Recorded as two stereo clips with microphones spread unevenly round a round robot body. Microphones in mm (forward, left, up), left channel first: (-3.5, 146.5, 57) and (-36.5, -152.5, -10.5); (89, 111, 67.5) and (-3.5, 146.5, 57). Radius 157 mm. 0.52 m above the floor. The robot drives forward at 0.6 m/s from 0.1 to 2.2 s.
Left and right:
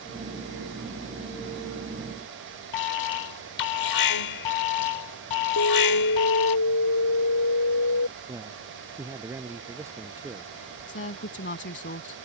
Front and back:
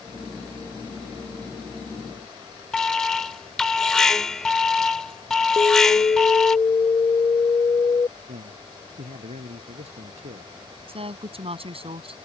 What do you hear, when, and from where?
2.7 s an alarm: 65° left
5.6 s an alarm: 35° left
8.3 s a man speaking: straight behind
10.9 s a woman speaking: 140° left